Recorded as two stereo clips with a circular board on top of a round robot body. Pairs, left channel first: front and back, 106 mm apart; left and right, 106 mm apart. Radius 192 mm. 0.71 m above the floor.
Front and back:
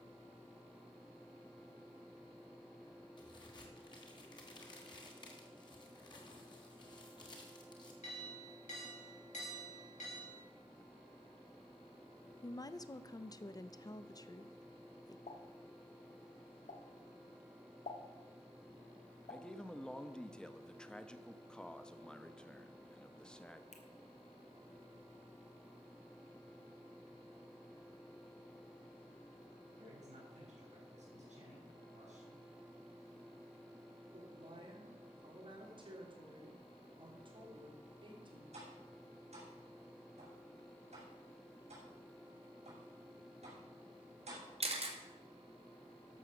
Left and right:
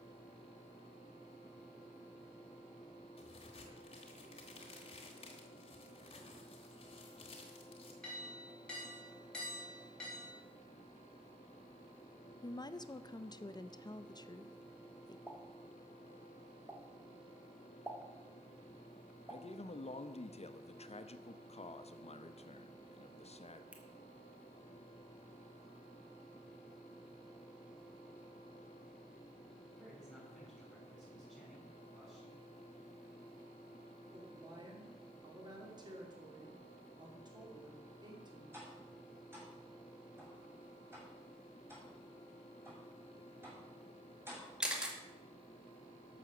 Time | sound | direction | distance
3.2 | a crack | 50° left | 1.2 m
8.0 | a clink | 10° left | 3.5 m
12.4 | a woman speaking | 50° left | 0.8 m
15.3 | a pop | 15° right | 1.0 m
19.3 | a man speaking | 80° left | 0.9 m
23.7 | a finger snap | 15° right | 1.5 m
29.8 | a man speaking | 175° right | 6.5 m
34.1 | a woman speaking | 140° right | 3 m
38.5 | tapping | 160° right | 6.5 m
44.6 | a camera shutter | 170° right | 2 m